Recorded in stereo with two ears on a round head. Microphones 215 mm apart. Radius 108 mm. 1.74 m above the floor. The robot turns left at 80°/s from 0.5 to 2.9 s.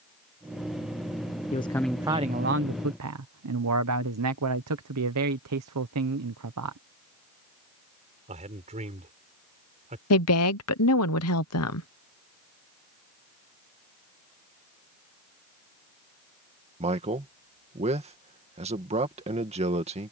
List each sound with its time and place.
1.5 s a man speaking: 30° left; by 6.8 s 80° right
8.3 s a man speaking: 30° right (ahead or behind)
10.1 s a woman speaking: 70° left (ahead or behind)
16.8 s a man speaking: 30° right (ahead or behind)